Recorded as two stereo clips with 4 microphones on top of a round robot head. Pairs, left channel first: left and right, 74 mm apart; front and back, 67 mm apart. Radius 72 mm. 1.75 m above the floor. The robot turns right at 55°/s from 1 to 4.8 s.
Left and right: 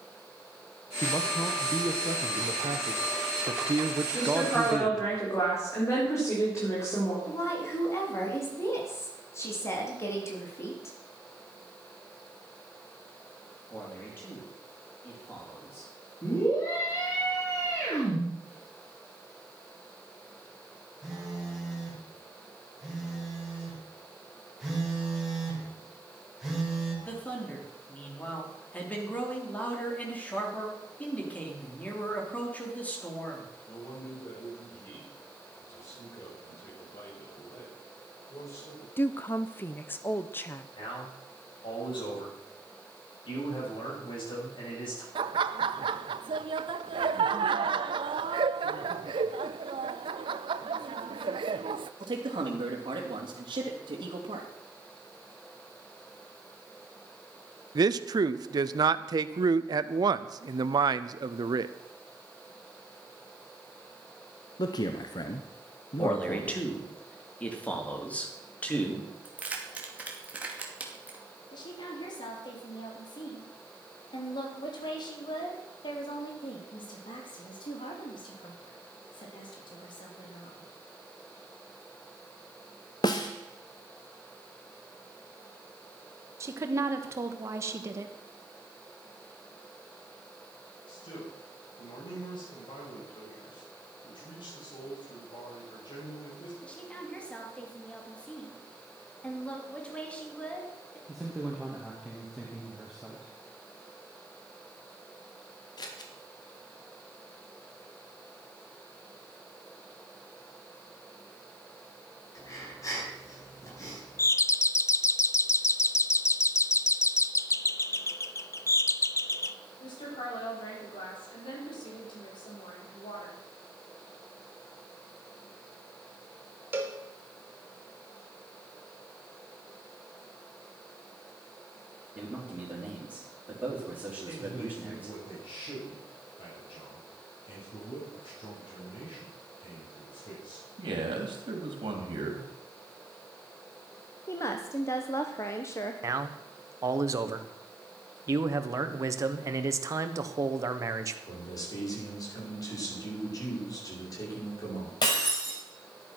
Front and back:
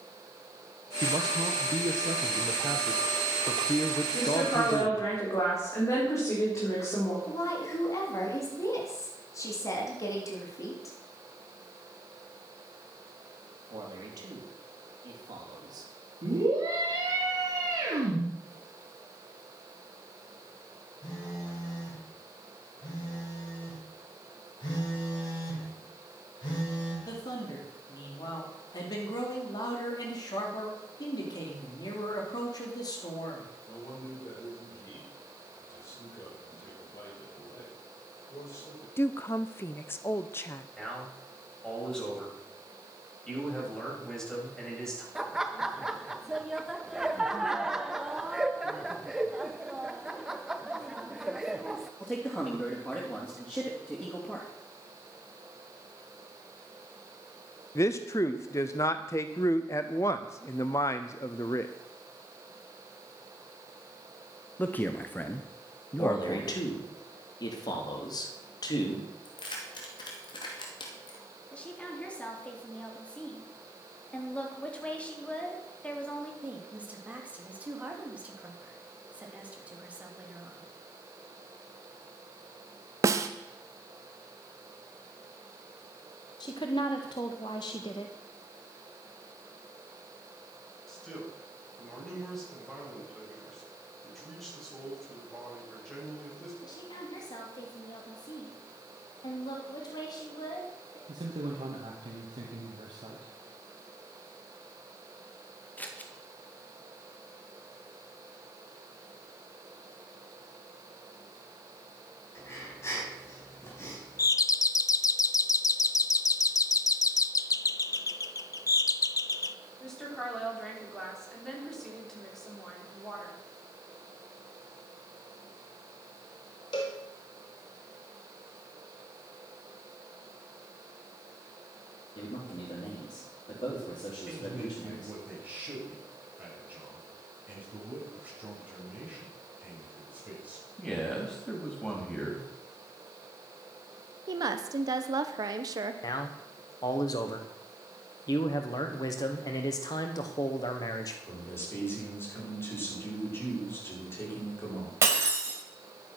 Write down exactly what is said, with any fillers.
You must not be a second in the passage, but clear which God Mister Carlyle drank a glass and then proceeded to mix some more. Why, whoever is this? She said, getting to her feet. Order two. It follows. The thunder, meanwhile, had been growing louder and sharper, indicating the nearer approach of the storm. No one knew better than he to sneak up and take a bite of the leg. Or slip. Do come, Phoenix, old chap. Now, all is over. You have learned wisdom, and it is time. We'll take the hummingbird apart at once and ship it to Eagle Park. This truth does not take root at once in the minds of the rich. Look here, my friend. Corollary two. It follows two. She found herself facing the open sea. And look which way she would, there was only pink. Mister Baxter is too hard on Mister Crowbar, said Esther to herself later on. She could not have told why she did it. Still, the more numerous and violent pleasures which reach the soul to the body are genuinely listed. She found herself facing the open sea. And look which way she would. He simply went on acting and thinking of her sight. Mister Carlyle drank a glass and then proceeded to mix some wine and water. They would not give me their names, but both were socialist revolutionaries. What they should be, added John, and the look of strong determination came into his face. Yes, there was one here. He must and does love her, I am sure. Now, all is over. You have learnt wisdom, and it is time to hold our marriage. When Vespasian is coming to subdue the Jews to the taking of Gamal.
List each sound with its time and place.
1.0 s a man speaking: 150° left, 1.0 m; by 5.1 s straight ahead, 1.0 m
4.1 s a woman speaking: 5° left, 4.5 m; by 7.1 s 40° left, 4.5 m
7.2 s a woman speaking: 40° left, 3 m
13.7 s a man speaking: 155° left, 4 m
16.2 s a scream: 150° left, 5 m
21.0 s a phone buzzing: straight ahead, 4.5 m
27.1 s a man speaking: 20° left, 3.5 m
33.6 s a man speaking: 40° left, 7.5 m
39.0 s a woman speaking: 40° left, 0.6 m
40.8 s a man speaking: 80° left, 8.5 m
45.1 s laughter: 95° right, 0.8 m
52.0 s a man speaking: 75° right, 2.5 m
57.8 s a man speaking: 55° right, 0.7 m
64.6 s a man speaking: 65° left, 1.0 m
66.0 s a man speaking: 20° left, 3 m
69.2 s keys jangling: 20° right, 2.5 m
71.5 s a woman speaking: 70° left, 3.5 m
76.4 s a woman speaking: 110° left, 3.5 m
83.0 s a snare drum: 140° left, 1.0 m
86.4 s a woman speaking: 40° right, 1.4 m
90.9 s a man speaking: 85° left, 8.5 m
96.6 s a woman speaking: 15° left, 3 m
101.1 s a man speaking: straight behind, 1.6 m
105.8 s scissors: 65° left, 2.0 m
112.3 s breathing: 50° left, 5.5 m
114.2 s a doorbell: 40° left, 0.5 m
119.8 s a woman speaking: 85° left, 6 m
126.7 s a cowbell: 30° right, 1.7 m
132.2 s a man speaking: 15° right, 4.5 m
134.3 s a man speaking: 115° left, 7.5 m
140.8 s a man speaking: 75° right, 3.5 m
144.3 s a woman speaking: 150° left, 1.3 m
146.0 s a man speaking: 45° right, 1.4 m
151.3 s a man speaking: 55° left, 6 m
155.0 s breaking glass: 130° left, 7 m